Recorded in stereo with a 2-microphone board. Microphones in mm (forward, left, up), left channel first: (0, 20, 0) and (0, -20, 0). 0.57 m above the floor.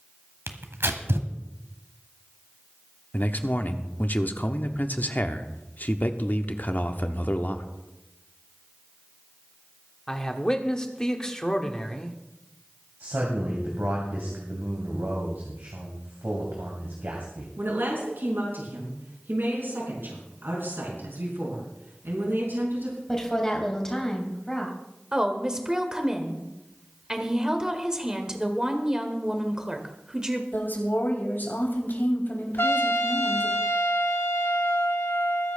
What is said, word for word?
The next morning, when she was combing the prince's hair, she begged leave to cut off another lock. I have witnessed the extraordinary. Suddenly the broad disk of the moon arose and shone full upon his ghastly. When Atlantic came up to him, he made a second jump, out of sight as before, and when they attempted to... But for that little time, Rob. Oh, Miss Brill, come in. And he held out his hand to the one young woman clerk, who drew... Those warriors often came from imposing commands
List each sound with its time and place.
0.5 s tearing paper: 85° right, 1.2 m
3.1 s a man speaking: 45° left (ahead or behind), 1.0 m
10.1 s a man speaking: 15° left (ahead or behind), 1.5 m
13.0 s a man speaking: 65° right (ahead or behind), 3 m
17.6 s a woman speaking: 60° right (ahead or behind), 5 m
23.1 s a woman speaking: 15° left (ahead or behind), 3 m
25.1 s a woman speaking: 20° right (ahead or behind), 1.8 m
30.5 s a woman speaking: 55° left (ahead or behind), 4 m
32.6 s a trumpet: 80° left, 1.3 m